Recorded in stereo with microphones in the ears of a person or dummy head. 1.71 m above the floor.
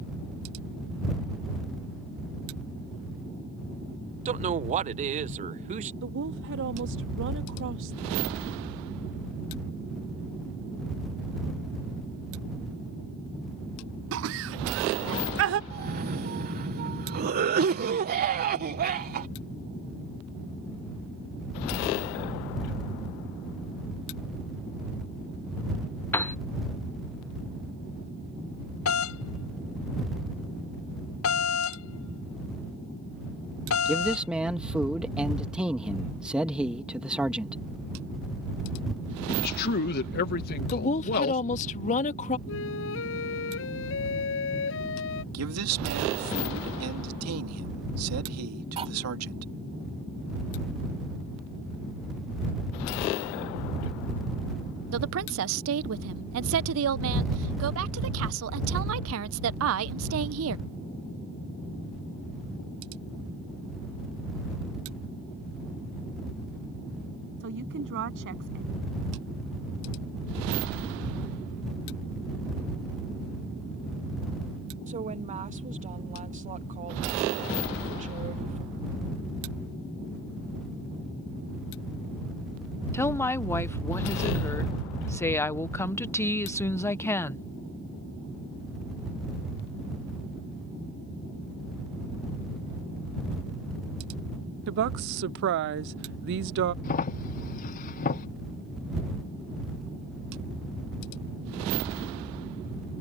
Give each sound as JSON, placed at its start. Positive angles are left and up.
{"t": 4.2, "sound": "a woman speaking", "side_deg": -40}
{"t": 6.0, "sound": "a woman speaking", "side_deg": -55}
{"t": 14.1, "sound": "laughter", "side_deg": -60}
{"t": 15.7, "sound": "a cough", "side_deg": -40}
{"t": 26.1, "sound": "a piano", "side_deg": 20}
{"t": 28.9, "sound": "a doorbell", "side_deg": 75}
{"t": 33.9, "sound": "a man speaking", "side_deg": -10}
{"t": 39.3, "sound": "a man speaking", "side_deg": 45}
{"t": 40.7, "sound": "a woman speaking", "side_deg": 35}
{"t": 42.5, "sound": "a flute", "side_deg": 60}
{"t": 45.3, "sound": "a man speaking", "side_deg": -80}
{"t": 48.8, "sound": "cutlery clinking", "side_deg": -30}
{"t": 54.9, "sound": "a woman speaking", "side_deg": -80}
{"t": 67.4, "sound": "a woman speaking", "side_deg": -55}
{"t": 74.9, "sound": "a woman speaking", "side_deg": -30}
{"t": 82.9, "sound": "a woman speaking", "side_deg": 20}
{"t": 94.7, "sound": "a woman speaking", "side_deg": -50}
{"t": 96.8, "sound": "a crack", "side_deg": 40}